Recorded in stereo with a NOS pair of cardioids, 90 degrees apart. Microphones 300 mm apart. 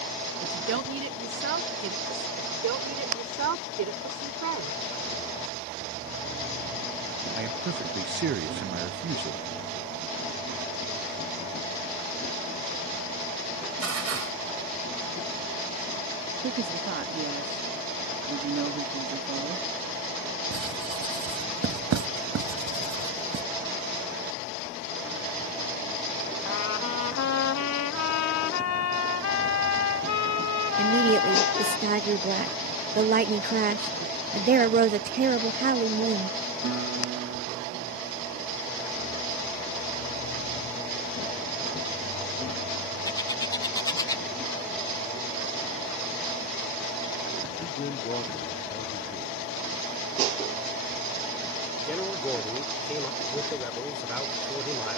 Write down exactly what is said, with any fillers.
If you don't need it yourself, get it. If you don't need it yourself, get it for some friends. I am perfectly serious in my refusal. Quick as a thought, yes. Did you know who was your foe? Immediately, the sky grew black, the lightning crashed, and there arose a terrible howling wind. General Gordon came up with the rebels about forty miles.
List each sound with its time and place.
0.4 s a woman speaking: 50° right; by 2.3 s 45° right
2.4 s a woman speaking: 70° right
7.3 s a man speaking: 40° right
13.8 s dishes clattering: 55° right
16.4 s a woman speaking: 50° right
20.5 s writing: 55° right
26.4 s a trumpet: 65° left
30.8 s a woman speaking: 30° right
36.6 s a guitar: 55° right
43.0 s a bird: 10° left
47.6 s a man speaking: 35° left
51.9 s a man speaking: 5° left